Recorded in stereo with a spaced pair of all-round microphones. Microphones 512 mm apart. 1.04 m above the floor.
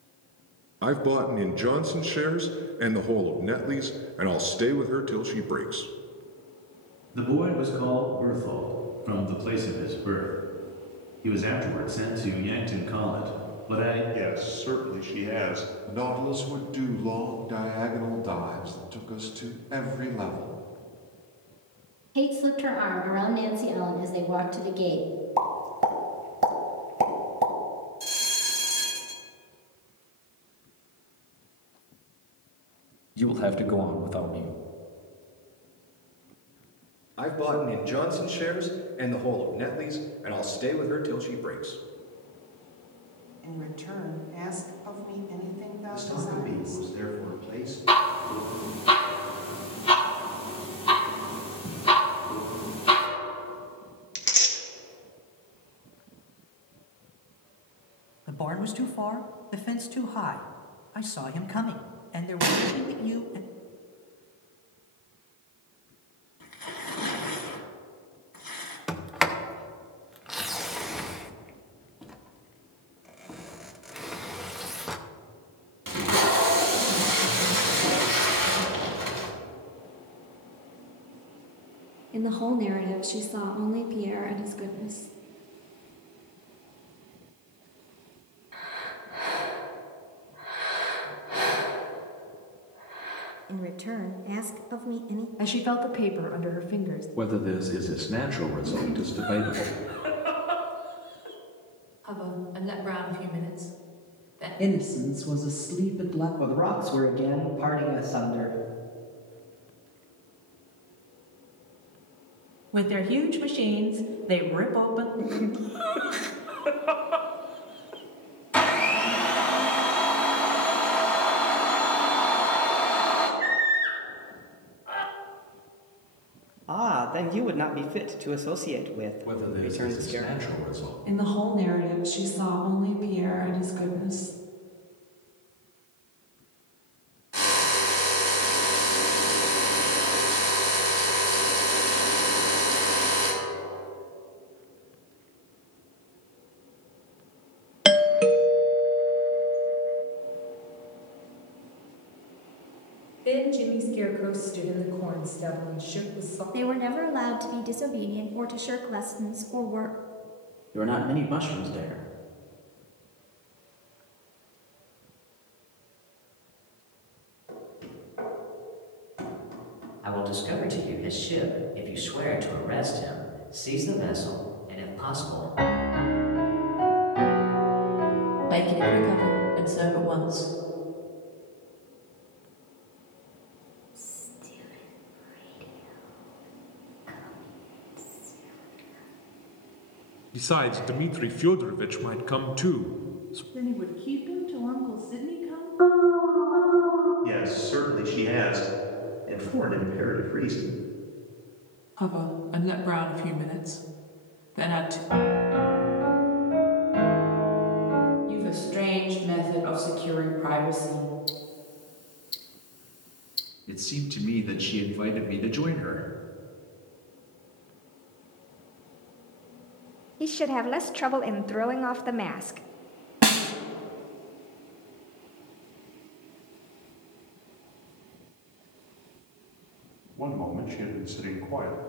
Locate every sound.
0.8 s a man speaking: 25° right (ahead or behind), 0.6 m
7.1 s a man speaking: 35° right (ahead or behind), 1.9 m
14.1 s a man speaking: 15° right (ahead or behind), 2.0 m
15.9 s a man speaking: 10° right (ahead or behind), 1.5 m
22.1 s a woman speaking: 45° right (ahead or behind), 1.9 m
25.4 s a pop: 45° right (ahead or behind), 1.2 m
28.0 s a bell: 45° right (ahead or behind), 3 m
33.2 s a man speaking: 75° left (ahead or behind), 1.0 m
37.2 s a man speaking: 25° left (ahead or behind), 1.7 m
43.4 s a woman speaking: 70° right (ahead or behind), 2 m
45.9 s a man speaking: 30° right (ahead or behind), 4 m
47.9 s ticking: 10° left (ahead or behind), 1.4 m
54.1 s tearing paper: 20° left (ahead or behind), 1.4 m
58.3 s a man speaking: 50° left (ahead or behind), 0.9 m
62.4 s an explosion: 50° right (ahead or behind), 0.6 m
66.4 s tearing paper: 40° left (ahead or behind), 1.2 m
68.9 s a sliding door: centre (ahead or behind), 0.6 m
75.9 s tape being pulled: 40° right (ahead or behind), 1.6 m
82.1 s a woman speaking: 15° right (ahead or behind), 1.4 m
88.5 s breathing: 40° right (ahead or behind), 1.4 m
93.5 s a woman speaking: 20° right (ahead or behind), 0.7 m
95.4 s a woman speaking: 50° left (ahead or behind), 1.0 m
97.2 s a man speaking: centre (ahead or behind), 1.0 m
98.6 s laughter: 65° right (ahead or behind), 3 m
102.0 s a woman speaking: 45° right (ahead or behind), 3.5 m
104.6 s a woman speaking: centre (ahead or behind), 1.4 m
106.4 s a man speaking: 55° left (ahead or behind), 1.6 m
112.7 s a woman speaking: 65° right (ahead or behind), 1.3 m
115.2 s laughter: centre (ahead or behind), 1.3 m
118.5 s a blender: 5° left (ahead or behind), 1.5 m
123.4 s a scream: 20° left (ahead or behind), 1.8 m
126.7 s a man speaking: 15° right (ahead or behind), 0.8 m
129.2 s a man speaking: 65° left (ahead or behind), 2 m
131.1 s a woman speaking: 85° right, 2.5 m
137.3 s a drill: 55° right (ahead or behind), 1.7 m
147.8 s a doorbell: centre (ahead or behind), 0.6 m
153.2 s a woman speaking: 35° left (ahead or behind), 4 m
156.5 s a woman speaking: 20° right (ahead or behind), 0.8 m
160.7 s a man speaking: 15° right (ahead or behind), 1.7 m
167.5 s knocking: 80° right, 3.5 m
170.0 s a man speaking: 45° right (ahead or behind), 4 m
175.6 s a piano: 65° right (ahead or behind), 1.7 m
178.5 s a woman speaking: 60° left (ahead or behind), 1.2 m
183.9 s whispering: 80° right, 3 m
190.3 s a man speaking: 30° left (ahead or behind), 0.5 m
193.5 s a woman speaking: 5° left (ahead or behind), 1.7 m
195.8 s an alarm: 5° right (ahead or behind), 2.5 m
197.2 s a man speaking: 50° right (ahead or behind), 1.8 m
202.0 s a woman speaking: 40° left (ahead or behind), 0.9 m
205.1 s a piano: 75° right (ahead or behind), 1.5 m
208.3 s a woman speaking: 80° right, 4 m
211.3 s ticking: 30° left (ahead or behind), 0.6 m
213.7 s a man speaking: 30° left (ahead or behind), 1.3 m
220.2 s a woman speaking: centre (ahead or behind), 0.5 m
223.2 s a snare drum: 50° right (ahead or behind), 0.7 m
230.2 s a man speaking: 65° right (ahead or behind), 3.5 m